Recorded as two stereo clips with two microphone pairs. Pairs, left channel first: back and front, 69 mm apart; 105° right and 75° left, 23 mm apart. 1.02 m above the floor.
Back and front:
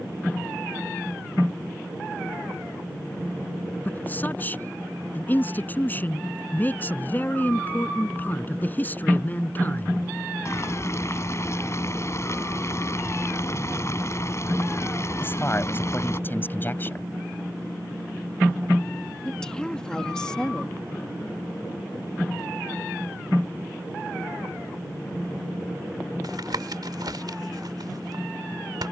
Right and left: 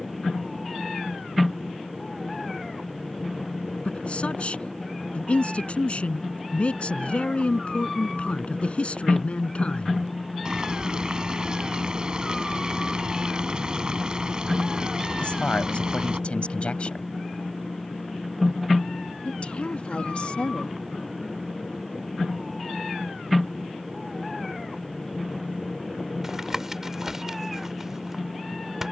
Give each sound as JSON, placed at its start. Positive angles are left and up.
{"t": 3.9, "sound": "a man speaking", "azimuth_deg": -120}
{"t": 10.4, "sound": "boiling", "azimuth_deg": 130}
{"t": 15.2, "sound": "a man speaking", "azimuth_deg": -120}
{"t": 19.2, "sound": "a woman speaking", "azimuth_deg": -105}
{"t": 26.2, "sound": "tapping", "azimuth_deg": 10}